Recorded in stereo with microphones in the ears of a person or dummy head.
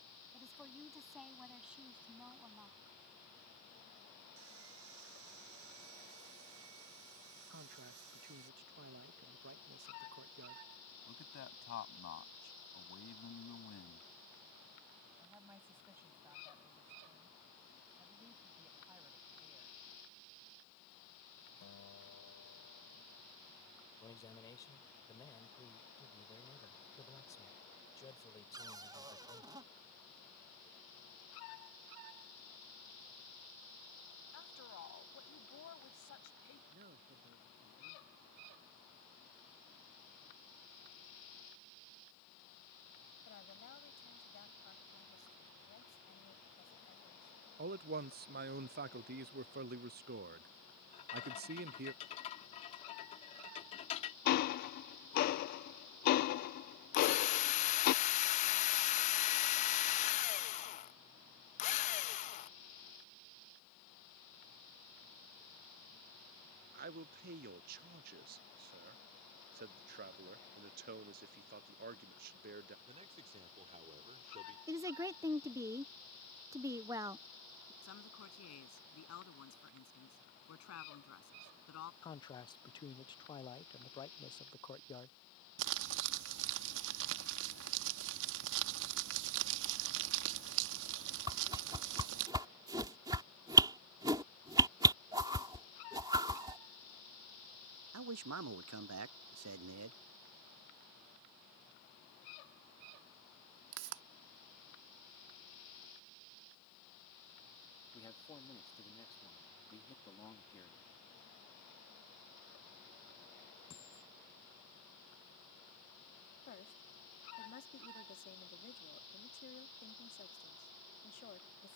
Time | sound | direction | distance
0.3 | a woman speaking | centre (ahead or behind) | ?
4.4 | sawing | 75° right (ahead or behind) | ?
7.5 | a man speaking | 50° right (ahead or behind) | ?
11.1 | a man speaking | 50° left (ahead or behind) | ?
15.2 | a woman speaking | 15° right (ahead or behind) | ?
21.6 | a guitar | 75° left (ahead or behind) | ?
24.0 | a man speaking | 25° left (ahead or behind) | ?
28.5 | a cupboard door | 20° right (ahead or behind) | ?
34.3 | a woman speaking | 90° left | ?
36.7 | a man speaking | 45° right (ahead or behind) | ?
43.2 | a woman speaking | 45° left (ahead or behind) | ?
47.6 | a man speaking | 50° right (ahead or behind) | ?
50.9 | a rattle | 40° left (ahead or behind) | ?
54.2 | ticking | 55° left (ahead or behind) | ?
56.9 | a drill | 25° left (ahead or behind) | ?
66.8 | a man speaking | 45° right (ahead or behind) | ?
72.9 | a man speaking | 30° right (ahead or behind) | ?
74.7 | a woman speaking | 15° right (ahead or behind) | ?
77.8 | a woman speaking | 80° left | ?
82.0 | a man speaking | 20° left (ahead or behind) | ?
85.6 | crumpling | 70° right (ahead or behind) | ?
91.3 | a whoosh | 15° right (ahead or behind) | ?
97.9 | a man speaking | 75° right (ahead or behind) | ?
103.7 | a pop | 65° right (ahead or behind) | ?
107.9 | a man speaking | 25° left (ahead or behind) | ?
113.7 | a dropped coin | 25° left (ahead or behind) | ?
116.5 | a woman speaking | 40° left (ahead or behind) | ?